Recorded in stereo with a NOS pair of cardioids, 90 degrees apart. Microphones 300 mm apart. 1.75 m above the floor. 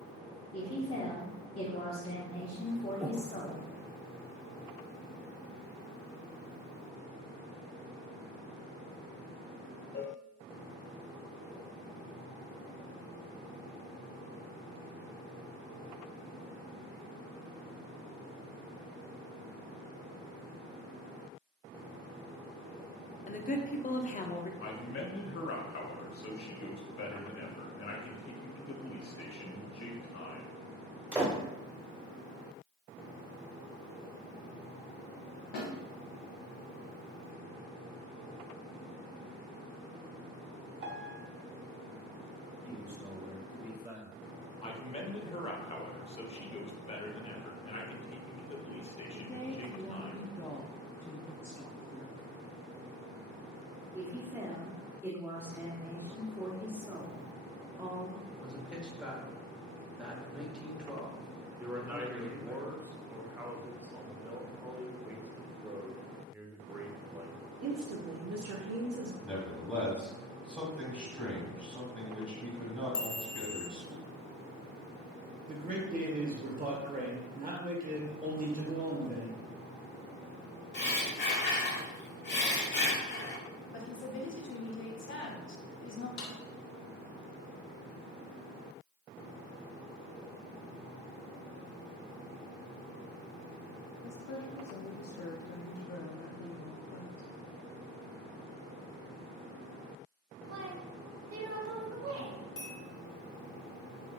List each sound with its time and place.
0.5 s a woman speaking: 20° left, 1.0 m
3.0 s breathing: straight ahead, 0.5 m
9.9 s a cowbell: 55° left, 1.3 m
23.3 s a woman speaking: 30° left, 0.6 m
24.6 s a man speaking: 55° left, 1.4 m
31.1 s a door slam: 5° right, 1.7 m
35.5 s a snare drum: 65° left, 1.7 m
40.8 s a piano: 40° right, 0.6 m
42.6 s a man speaking: 5° right, 1.7 m
44.6 s a man speaking: 20° left, 0.9 m
49.1 s a woman speaking: 10° left, 0.5 m
53.9 s a woman speaking: 10° right, 1.4 m
58.3 s a man speaking: 5° right, 1.2 m
61.6 s a man speaking: 5° right, 0.8 m
67.6 s a woman speaking: 55° right, 0.6 m
69.2 s a man speaking: straight ahead, 1.7 m
72.9 s a chime: 45° left, 1.4 m
75.5 s a man speaking: 30° right, 1.4 m
80.7 s breathing: 40° left, 1.2 m
83.7 s a woman speaking: 45° left, 1.0 m
86.2 s a snare drum: 70° left, 1.0 m
94.0 s a woman speaking: 65° left, 0.5 m
100.5 s a woman speaking: 60° right, 1.0 m
102.6 s a bell: 55° left, 1.3 m